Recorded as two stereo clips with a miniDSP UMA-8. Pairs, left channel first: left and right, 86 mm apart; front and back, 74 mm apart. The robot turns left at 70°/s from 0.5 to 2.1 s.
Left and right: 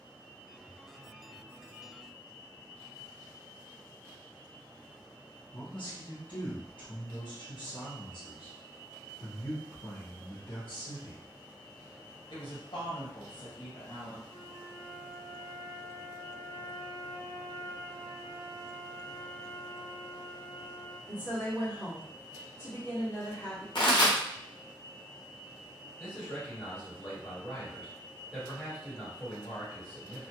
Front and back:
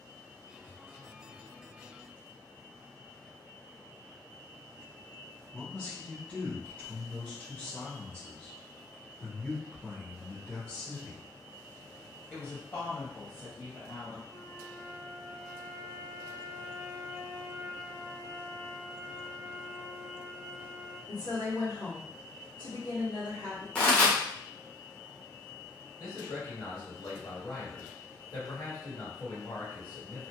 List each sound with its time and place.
5.5 s a man speaking: 75° left, 0.9 m
12.3 s a woman speaking: 70° left, 1.4 m
14.3 s a flute: 85° right, 1.4 m
21.1 s a woman speaking: 20° right, 1.0 m
23.8 s a pop: 75° left, 0.9 m
26.0 s a man speaking: 25° left, 1.5 m